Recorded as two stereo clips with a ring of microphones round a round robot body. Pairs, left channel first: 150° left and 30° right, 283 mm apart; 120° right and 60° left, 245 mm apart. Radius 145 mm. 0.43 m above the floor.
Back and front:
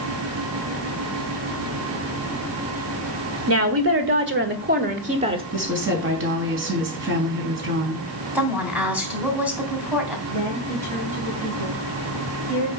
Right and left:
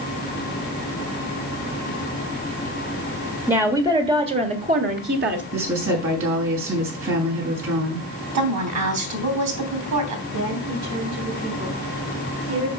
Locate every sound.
3.5 s a woman speaking: 20° right, 1.7 m; by 5.4 s 35° left, 1.6 m
5.5 s a woman speaking: 20° left, 4 m
8.3 s a woman speaking: 55° left, 3 m
10.3 s a woman speaking: 30° left, 4 m